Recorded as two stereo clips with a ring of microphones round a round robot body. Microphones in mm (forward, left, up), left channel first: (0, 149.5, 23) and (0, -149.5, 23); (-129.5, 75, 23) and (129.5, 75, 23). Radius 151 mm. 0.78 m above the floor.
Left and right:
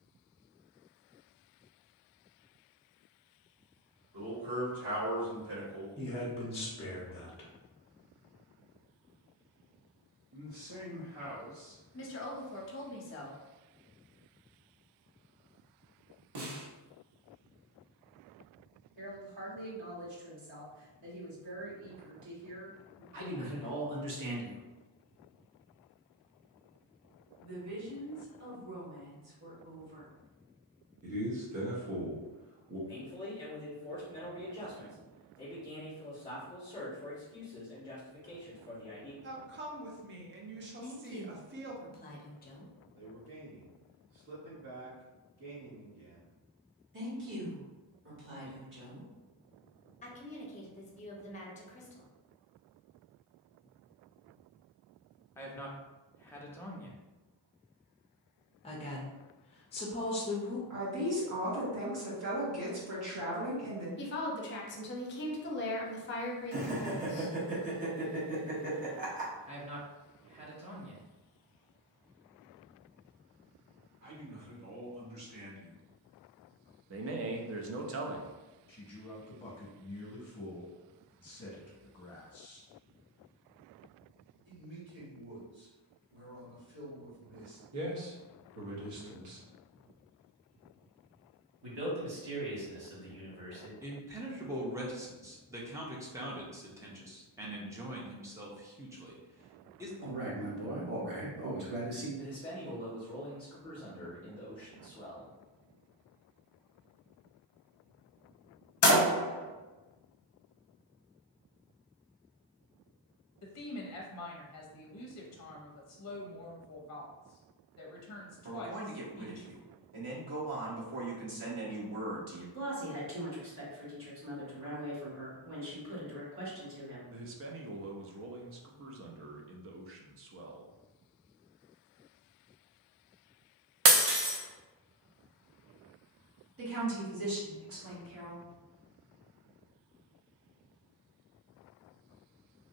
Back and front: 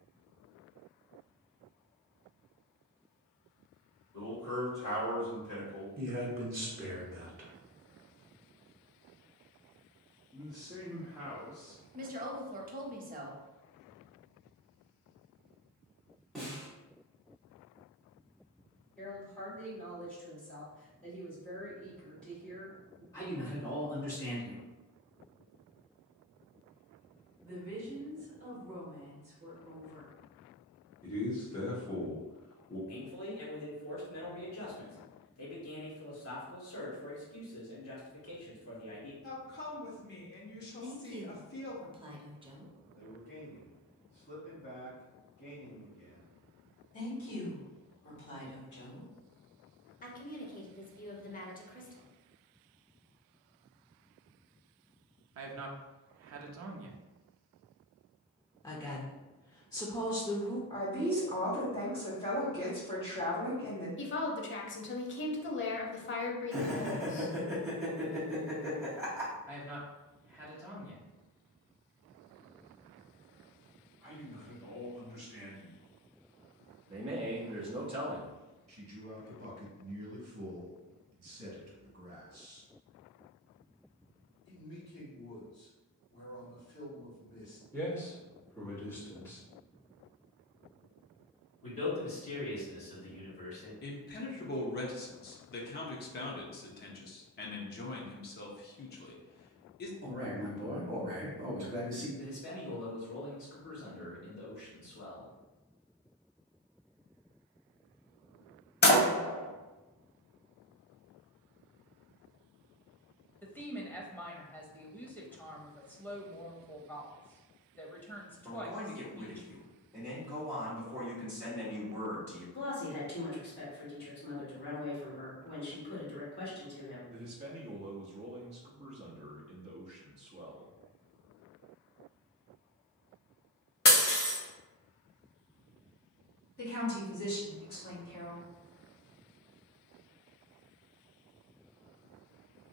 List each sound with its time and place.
4.1 s a man speaking: 120° right, 1.9 m; by 5.9 s 85° right, 1.9 m
6.0 s a man speaking: 30° left, 0.7 m
10.3 s a man speaking: 85° right, 1.0 m
11.9 s a woman speaking: 50° left, 0.7 m
16.4 s a snare drum: 90° right, 0.8 m
19.0 s a woman speaking: 95° right, 1.8 m
23.1 s a man speaking: 105° right, 1.1 m
27.4 s a woman speaking: 60° right, 1.5 m
31.0 s a man speaking: 120° right, 1.1 m
32.9 s a man speaking: 160° left, 1.5 m
39.2 s a woman speaking: 135° right, 0.7 m
40.8 s a woman speaking: 55° left, 0.7 m
42.9 s a man speaking: 115° right, 1.7 m
46.9 s a woman speaking: 135° right, 1.8 m
50.0 s a woman speaking: 145° left, 0.7 m
55.4 s a man speaking: 10° left, 0.6 m
58.6 s a woman speaking: 125° left, 0.6 m
60.7 s a woman speaking: 110° right, 1.4 m
64.0 s a woman speaking: 140° left, 0.8 m
66.5 s laughter: 70° right, 0.9 m
69.5 s a man speaking: 65° right, 0.9 m
74.0 s a man speaking: 80° right, 1.7 m
76.9 s a man speaking: 65° right, 0.6 m
78.7 s a man speaking: 25° left, 1.1 m
84.5 s a man speaking: 135° right, 1.8 m
87.7 s a man speaking: 100° right, 1.1 m
91.6 s a man speaking: 140° right, 2.0 m
93.8 s a man speaking: 165° right, 0.6 m
100.0 s a man speaking: 50° right, 1.4 m
102.2 s a man speaking: 170° left, 1.2 m
108.8 s a door slam: 130° left, 0.7 m
113.4 s a woman speaking: 100° left, 0.6 m
118.4 s a man speaking: 80° right, 1.4 m
122.5 s a woman speaking: 130° right, 1.8 m
127.1 s a man speaking: 60° right, 0.5 m
133.8 s breaking glass: 120° right, 0.6 m
136.6 s a woman speaking: 130° right, 1.4 m